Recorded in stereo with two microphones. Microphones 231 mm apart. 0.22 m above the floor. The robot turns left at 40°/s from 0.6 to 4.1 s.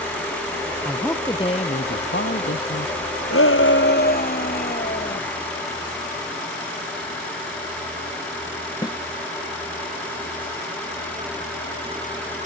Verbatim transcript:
I hope the day may be so distant.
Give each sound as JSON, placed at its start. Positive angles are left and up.
{"t": 0.8, "sound": "a man speaking", "azimuth_deg": 180}
{"t": 3.3, "sound": "a shout", "azimuth_deg": 75}
{"t": 8.8, "sound": "a snare drum", "side_deg": 20}